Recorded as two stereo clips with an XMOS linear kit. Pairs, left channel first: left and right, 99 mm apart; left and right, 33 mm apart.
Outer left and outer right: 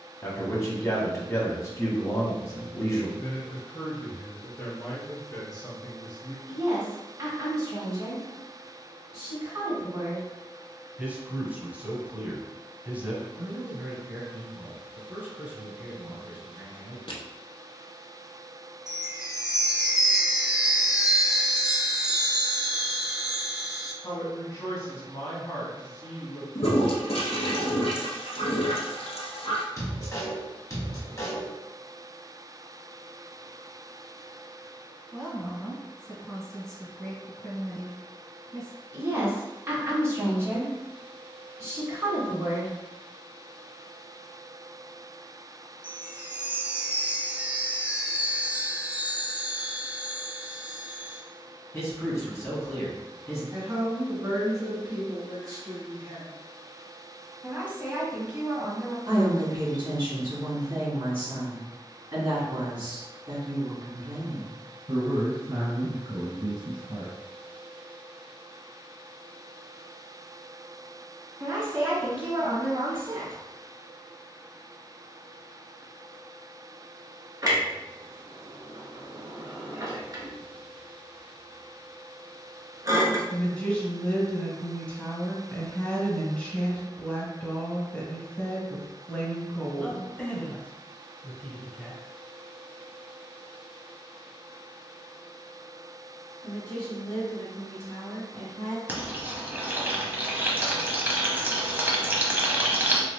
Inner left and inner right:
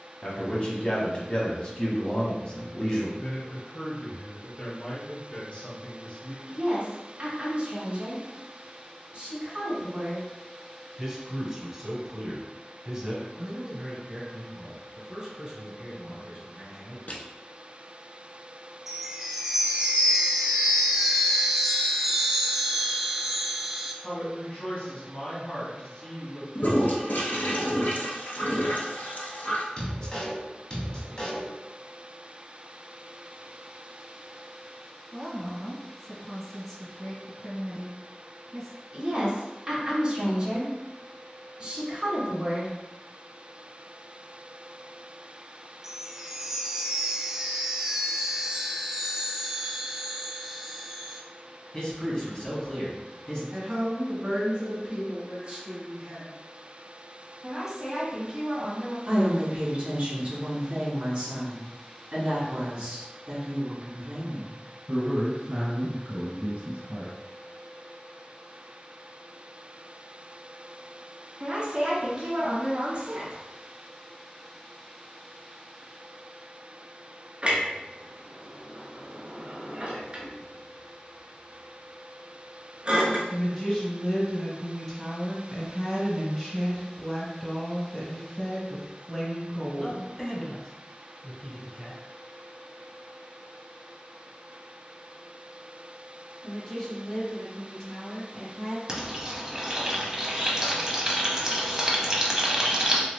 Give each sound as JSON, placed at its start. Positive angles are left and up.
{"t": 0.2, "sound": "a man speaking", "side_deg": 30, "distance_m": 1.2}
{"t": 3.2, "sound": "a man speaking", "side_deg": 40, "distance_m": 2.0}
{"t": 6.5, "sound": "a woman speaking", "side_deg": -35, "distance_m": 1.8}
{"t": 11.0, "sound": "a man speaking", "side_deg": -15, "distance_m": 1.1}
{"t": 13.3, "sound": "a man speaking", "side_deg": -20, "distance_m": 1.3}
{"t": 17.1, "sound": "crushing", "side_deg": 60, "distance_m": 0.7}
{"t": 18.9, "sound": "a chime", "side_deg": -5, "distance_m": 0.6}
{"t": 24.0, "sound": "a woman speaking", "side_deg": 40, "distance_m": 1.3}
{"t": 26.6, "sound": "a toilet flushing", "side_deg": 80, "distance_m": 0.9}
{"t": 29.8, "sound": "a man speaking", "side_deg": 35, "distance_m": 1.3}
{"t": 35.1, "sound": "a woman speaking", "side_deg": 10, "distance_m": 1.6}
{"t": 38.9, "sound": "a woman speaking", "side_deg": -25, "distance_m": 1.7}
{"t": 45.8, "sound": "a chime", "side_deg": -15, "distance_m": 0.6}
{"t": 51.7, "sound": "a man speaking", "side_deg": 30, "distance_m": 1.6}
{"t": 53.5, "sound": "a woman speaking", "side_deg": -35, "distance_m": 1.6}
{"t": 57.4, "sound": "a woman speaking", "side_deg": -15, "distance_m": 1.3}
{"t": 59.1, "sound": "a woman speaking", "side_deg": -30, "distance_m": 1.5}
{"t": 64.9, "sound": "a man speaking", "side_deg": -45, "distance_m": 2.0}
{"t": 71.4, "sound": "a woman speaking", "side_deg": -20, "distance_m": 1.3}
{"t": 77.4, "sound": "a clunk", "side_deg": -40, "distance_m": 1.0}
{"t": 83.3, "sound": "a woman speaking", "side_deg": 15, "distance_m": 1.4}
{"t": 89.8, "sound": "a man speaking", "side_deg": 20, "distance_m": 1.2}
{"t": 96.4, "sound": "a woman speaking", "side_deg": 20, "distance_m": 1.3}
{"t": 98.9, "sound": "frying", "side_deg": -20, "distance_m": 0.8}